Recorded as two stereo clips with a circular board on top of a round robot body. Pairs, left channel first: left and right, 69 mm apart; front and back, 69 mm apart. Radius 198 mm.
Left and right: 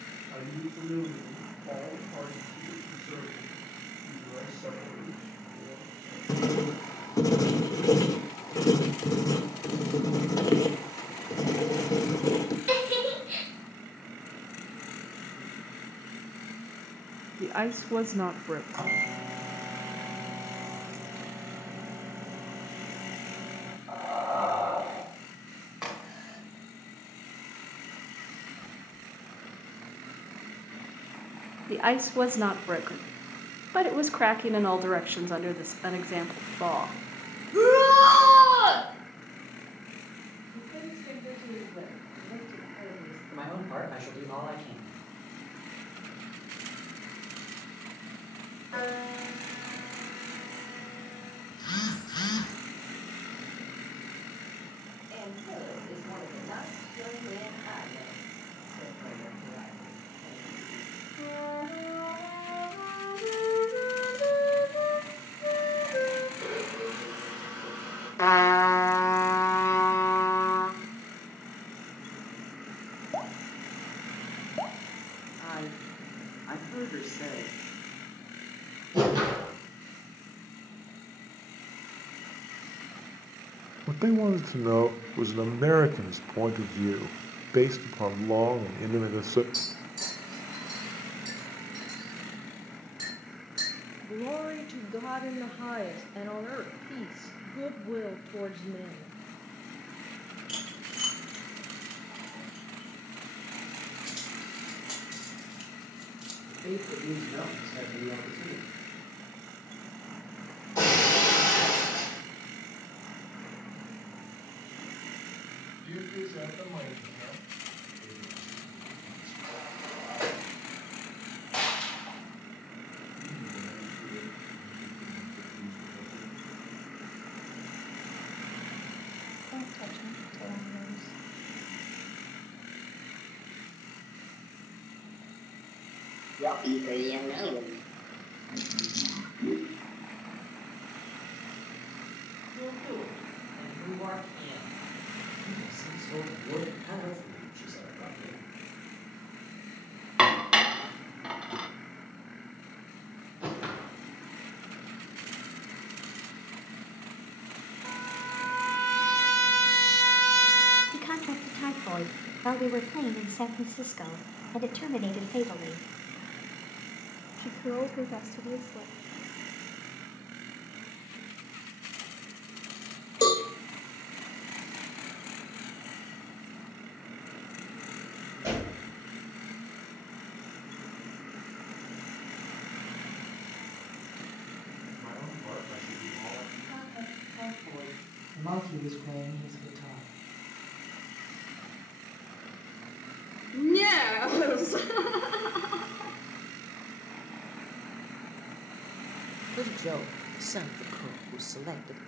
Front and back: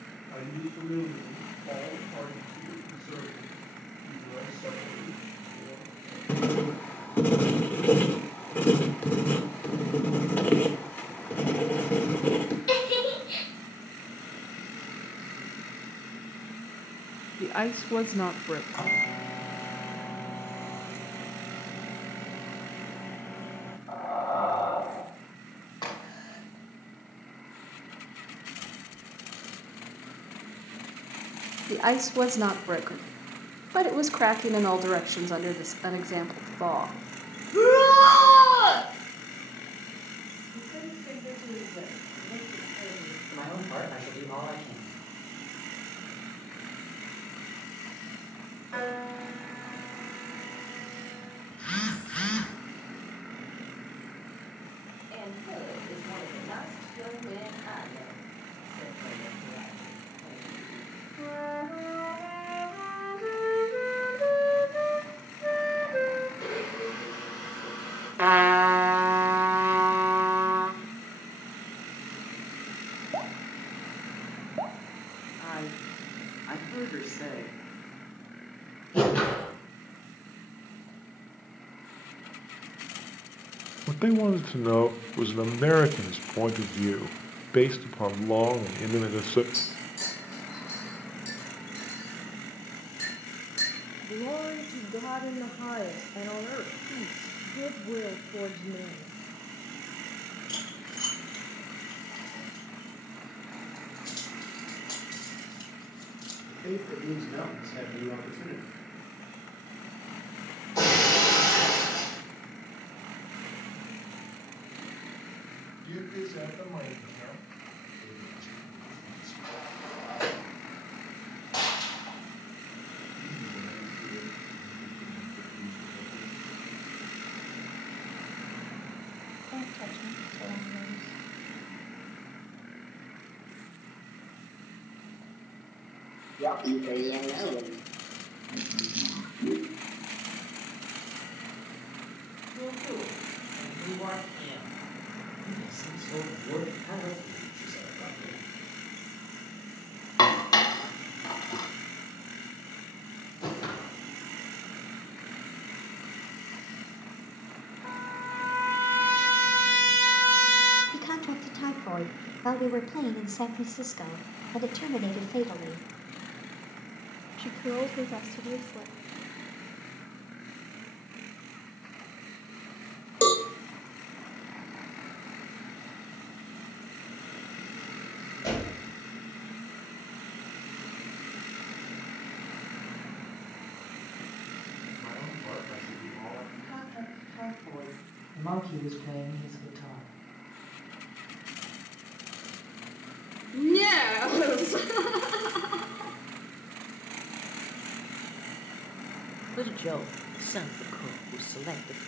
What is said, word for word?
Are you familiar with all party ticket preserving device separators The ice was not broken. The ice was not broken, but it was cracking in all directions under this unexampled thaw. He put his finger to his lips and licked it carefully. For my own part, I shall do all I can. And Caleb is one of the nicest young men I know, said Brenda politely. I, I heard her say. What they wanted to know was an American's point of view, based upon long and intimate association. Glory to God in the highest, and on earth peace, goodwill towards men. The faith that moves mountains had new opportunity. Duke is at the mining camp. Even Dad is here, and Duke would not refuse to help him. Don't touch me so long, Rose. Jag biter gärna igen. We'll do it, and move our camp. He has some sort of work path route, she said abruptly. The contracted typhoid while we were playing in San Francisco, and it terminated fatally. She curled her fastidious lip. For my own part, I shall do all I can. The contracted typhoid. The monkey was playing his guitar. Yes! For the joke, the son of the cook was selected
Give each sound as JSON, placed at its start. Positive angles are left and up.
{"t": 0.3, "sound": "a man speaking", "azimuth_deg": -45, "distance_m": 3.0}
{"t": 6.3, "sound": "writing", "azimuth_deg": 60, "distance_m": 1.0}
{"t": 12.7, "sound": "a giggle", "azimuth_deg": -25, "distance_m": 2.5}
{"t": 17.4, "sound": "a woman speaking", "azimuth_deg": -55, "distance_m": 0.5}
{"t": 18.7, "sound": "a microwave", "azimuth_deg": -50, "distance_m": 0.8}
{"t": 23.9, "sound": "breathing", "azimuth_deg": -30, "distance_m": 1.1}
{"t": 25.8, "sound": "a crack", "azimuth_deg": -10, "distance_m": 2.5}
{"t": 28.6, "sound": "chewing", "azimuth_deg": -50, "distance_m": 4.0}
{"t": 31.7, "sound": "a woman speaking", "azimuth_deg": -150, "distance_m": 0.7}
{"t": 37.5, "sound": "a shout", "azimuth_deg": -45, "distance_m": 1.3}
{"t": 40.5, "sound": "a woman speaking", "azimuth_deg": -50, "distance_m": 6.0}
{"t": 43.3, "sound": "a man speaking", "azimuth_deg": -25, "distance_m": 2.5}
{"t": 48.7, "sound": "a piano", "azimuth_deg": -65, "distance_m": 3.5}
{"t": 51.5, "sound": "a phone buzzing", "azimuth_deg": 75, "distance_m": 0.6}
{"t": 55.1, "sound": "a woman speaking", "azimuth_deg": -45, "distance_m": 4.0}
{"t": 61.2, "sound": "a flute", "azimuth_deg": 85, "distance_m": 0.9}
{"t": 66.4, "sound": "a blender", "azimuth_deg": -30, "distance_m": 3.5}
{"t": 68.2, "sound": "a trumpet", "azimuth_deg": 125, "distance_m": 1.0}
{"t": 73.1, "sound": "dripping", "azimuth_deg": 165, "distance_m": 0.7}
{"t": 75.4, "sound": "a woman speaking", "azimuth_deg": 50, "distance_m": 2.0}
{"t": 78.9, "sound": "a whoosh", "azimuth_deg": -65, "distance_m": 5.5}
{"t": 83.9, "sound": "a man speaking", "azimuth_deg": -65, "distance_m": 0.6}
{"t": 89.5, "sound": "tapping", "azimuth_deg": -55, "distance_m": 4.0}
{"t": 94.0, "sound": "a woman speaking", "azimuth_deg": 5, "distance_m": 0.8}
{"t": 100.5, "sound": "cutlery clinking", "azimuth_deg": -10, "distance_m": 2.5}
{"t": 106.5, "sound": "a man speaking", "azimuth_deg": -50, "distance_m": 5.0}
{"t": 110.8, "sound": "breaking glass", "azimuth_deg": 40, "distance_m": 1.6}
{"t": 115.8, "sound": "a man speaking", "azimuth_deg": -25, "distance_m": 3.5}
{"t": 119.4, "sound": "a sliding door", "azimuth_deg": -45, "distance_m": 5.5}
{"t": 121.5, "sound": "a gunshot", "azimuth_deg": 15, "distance_m": 1.5}
{"t": 123.2, "sound": "a man speaking", "azimuth_deg": -45, "distance_m": 4.5}
{"t": 129.5, "sound": "a woman speaking", "azimuth_deg": 70, "distance_m": 1.2}
{"t": 136.4, "sound": "laughter", "azimuth_deg": -25, "distance_m": 1.5}
{"t": 138.6, "sound": "crumpling", "azimuth_deg": 110, "distance_m": 0.8}
{"t": 142.6, "sound": "a man speaking", "azimuth_deg": -55, "distance_m": 4.5}
{"t": 145.4, "sound": "a man speaking", "azimuth_deg": -40, "distance_m": 4.5}
{"t": 150.2, "sound": "dishes clattering", "azimuth_deg": -15, "distance_m": 0.8}
{"t": 153.4, "sound": "a whoosh", "azimuth_deg": -20, "distance_m": 1.4}
{"t": 157.8, "sound": "a trumpet", "azimuth_deg": -65, "distance_m": 1.3}
{"t": 160.9, "sound": "a woman speaking", "azimuth_deg": 20, "distance_m": 1.0}
{"t": 167.4, "sound": "a woman speaking", "azimuth_deg": 70, "distance_m": 0.8}
{"t": 173.2, "sound": "a cowbell", "azimuth_deg": 60, "distance_m": 1.2}
{"t": 178.4, "sound": "a door slam", "azimuth_deg": -40, "distance_m": 4.0}
{"t": 185.0, "sound": "a man speaking", "azimuth_deg": -75, "distance_m": 3.5}
{"t": 186.5, "sound": "a woman speaking", "azimuth_deg": -60, "distance_m": 2.0}
{"t": 188.3, "sound": "a woman speaking", "azimuth_deg": -70, "distance_m": 3.5}
{"t": 193.5, "sound": "laughter", "azimuth_deg": 45, "distance_m": 1.4}
{"t": 199.6, "sound": "a woman speaking", "azimuth_deg": -65, "distance_m": 0.7}